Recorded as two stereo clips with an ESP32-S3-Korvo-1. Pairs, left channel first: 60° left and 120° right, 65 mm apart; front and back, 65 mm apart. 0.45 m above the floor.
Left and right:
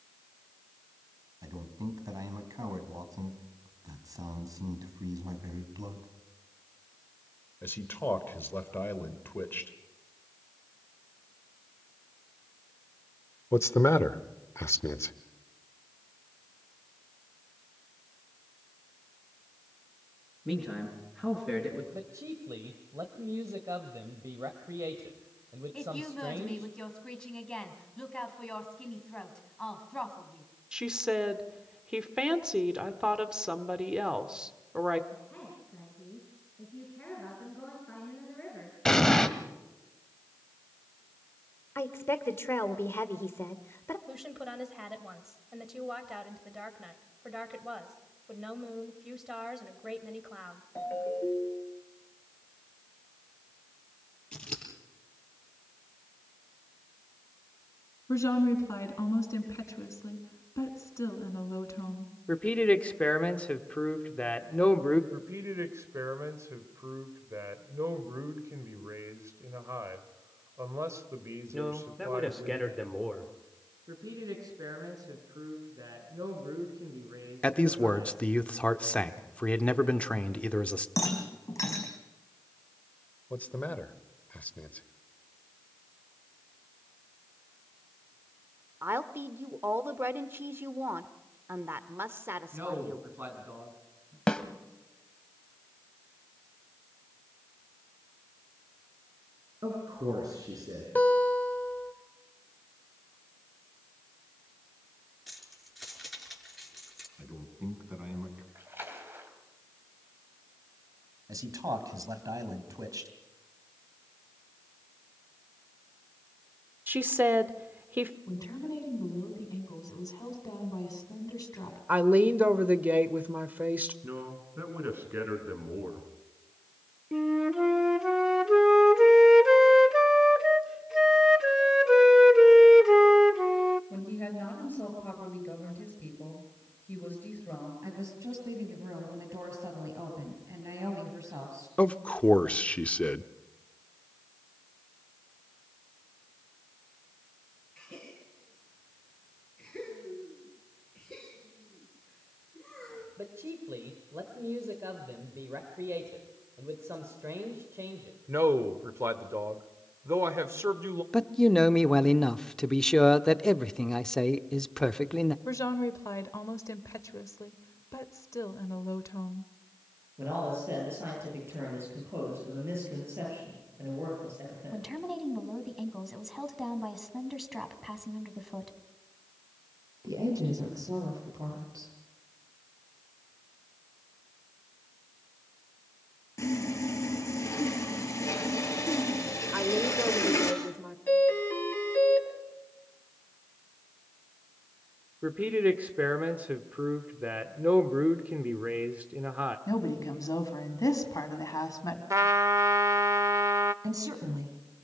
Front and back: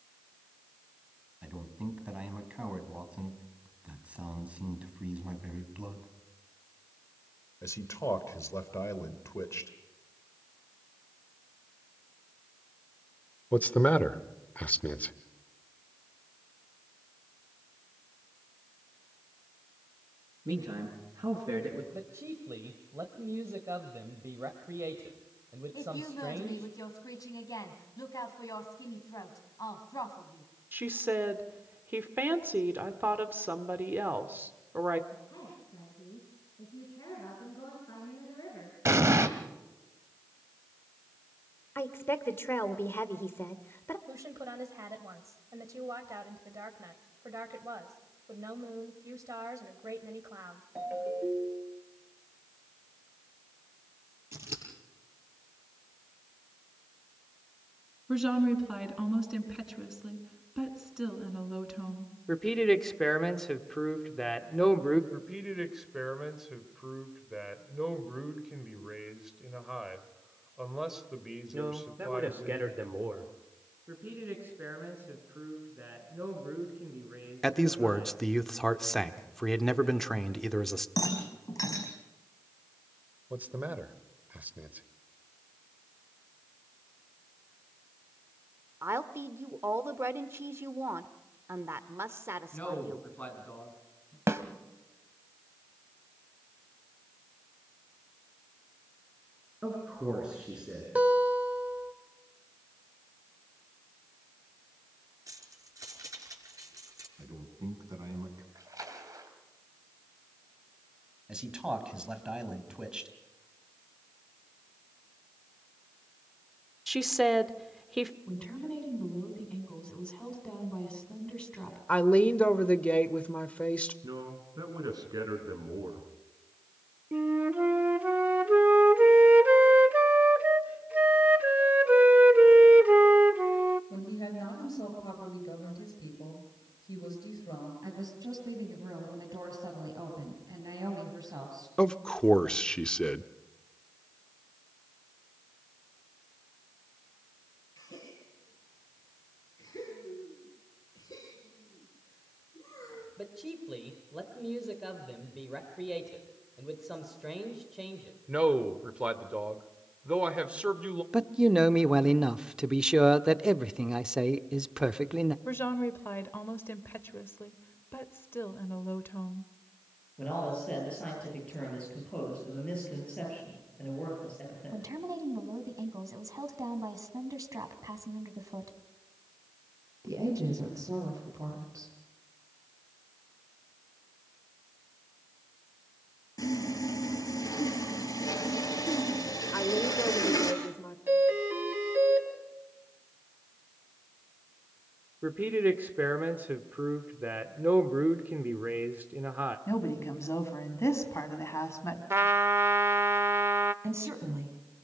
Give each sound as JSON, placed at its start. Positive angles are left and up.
{"t": 1.4, "sound": "a man speaking", "azimuth_deg": -110, "distance_m": 3.5}
{"t": 7.6, "sound": "a man speaking", "azimuth_deg": 15, "distance_m": 1.9}
{"t": 13.5, "sound": "a man speaking", "azimuth_deg": 55, "distance_m": 1.0}
{"t": 20.4, "sound": "a man speaking", "azimuth_deg": 155, "distance_m": 5.0}
{"t": 21.9, "sound": "a man speaking", "azimuth_deg": -145, "distance_m": 1.7}
{"t": 25.7, "sound": "a woman speaking", "azimuth_deg": -20, "distance_m": 3.0}
{"t": 30.7, "sound": "a woman speaking", "azimuth_deg": 175, "distance_m": 1.5}
{"t": 35.1, "sound": "a woman speaking", "azimuth_deg": -15, "distance_m": 8.0}
{"t": 38.9, "sound": "an explosion", "azimuth_deg": 140, "distance_m": 1.5}
{"t": 41.8, "sound": "a woman speaking", "azimuth_deg": 30, "distance_m": 1.6}
{"t": 44.1, "sound": "a woman speaking", "azimuth_deg": 155, "distance_m": 2.5}
{"t": 50.8, "sound": "a ringtone", "azimuth_deg": 115, "distance_m": 4.5}
{"t": 54.3, "sound": "scissors", "azimuth_deg": 135, "distance_m": 5.0}
{"t": 58.1, "sound": "a woman speaking", "azimuth_deg": 95, "distance_m": 4.0}
{"t": 62.3, "sound": "a man speaking", "azimuth_deg": 75, "distance_m": 1.4}
{"t": 65.1, "sound": "a man speaking", "azimuth_deg": -100, "distance_m": 2.0}
{"t": 71.5, "sound": "a man speaking", "azimuth_deg": 150, "distance_m": 1.7}
{"t": 73.9, "sound": "a man speaking", "azimuth_deg": -125, "distance_m": 5.5}
{"t": 77.4, "sound": "a man speaking", "azimuth_deg": 75, "distance_m": 1.1}
{"t": 81.0, "sound": "a rattle", "azimuth_deg": 25, "distance_m": 4.5}
{"t": 83.3, "sound": "a man speaking", "azimuth_deg": 120, "distance_m": 1.4}
{"t": 88.8, "sound": "a woman speaking", "azimuth_deg": -155, "distance_m": 1.0}
{"t": 92.5, "sound": "a man speaking", "azimuth_deg": -65, "distance_m": 5.0}
{"t": 94.3, "sound": "a snare drum", "azimuth_deg": 135, "distance_m": 1.5}
{"t": 99.6, "sound": "a man speaking", "azimuth_deg": -105, "distance_m": 5.5}
{"t": 101.0, "sound": "a guitar", "azimuth_deg": 115, "distance_m": 2.0}
{"t": 105.3, "sound": "keys jangling", "azimuth_deg": 150, "distance_m": 5.5}
{"t": 107.2, "sound": "a man speaking", "azimuth_deg": 170, "distance_m": 5.0}
{"t": 108.5, "sound": "a splash", "azimuth_deg": -170, "distance_m": 3.5}
{"t": 111.3, "sound": "a man speaking", "azimuth_deg": -105, "distance_m": 3.0}
{"t": 116.9, "sound": "a woman speaking", "azimuth_deg": -95, "distance_m": 1.0}
{"t": 118.3, "sound": "a woman speaking", "azimuth_deg": 75, "distance_m": 4.0}
{"t": 121.9, "sound": "a woman speaking", "azimuth_deg": -65, "distance_m": 1.1}
{"t": 124.0, "sound": "a man speaking", "azimuth_deg": -175, "distance_m": 4.0}
{"t": 127.1, "sound": "a flute", "azimuth_deg": 170, "distance_m": 0.9}
{"t": 133.9, "sound": "a woman speaking", "azimuth_deg": -5, "distance_m": 8.0}
{"t": 137.8, "sound": "a woman speaking", "azimuth_deg": -160, "distance_m": 9.0}
{"t": 141.8, "sound": "a man speaking", "azimuth_deg": 50, "distance_m": 0.7}
{"t": 147.8, "sound": "a gasp", "azimuth_deg": -20, "distance_m": 9.5}
{"t": 153.2, "sound": "a man speaking", "azimuth_deg": -95, "distance_m": 2.0}
{"t": 158.3, "sound": "a man speaking", "azimuth_deg": -120, "distance_m": 1.4}
{"t": 161.1, "sound": "a man speaking", "azimuth_deg": 125, "distance_m": 0.7}
{"t": 165.4, "sound": "a woman speaking", "azimuth_deg": 45, "distance_m": 1.3}
{"t": 170.2, "sound": "a man speaking", "azimuth_deg": -75, "distance_m": 10.0}
{"t": 174.7, "sound": "a woman speaking", "azimuth_deg": 150, "distance_m": 3.0}
{"t": 180.0, "sound": "a woman speaking", "azimuth_deg": -145, "distance_m": 8.0}
{"t": 186.4, "sound": "sawing", "azimuth_deg": 15, "distance_m": 3.0}
{"t": 189.5, "sound": "a woman speaking", "azimuth_deg": -40, "distance_m": 1.4}
{"t": 191.1, "sound": "a doorbell", "azimuth_deg": 125, "distance_m": 4.0}
{"t": 195.2, "sound": "a man speaking", "azimuth_deg": -160, "distance_m": 1.2}
{"t": 199.7, "sound": "a woman speaking", "azimuth_deg": 40, "distance_m": 3.5}
{"t": 202.1, "sound": "a trumpet", "azimuth_deg": -140, "distance_m": 0.6}
{"t": 203.8, "sound": "a woman speaking", "azimuth_deg": -135, "distance_m": 4.0}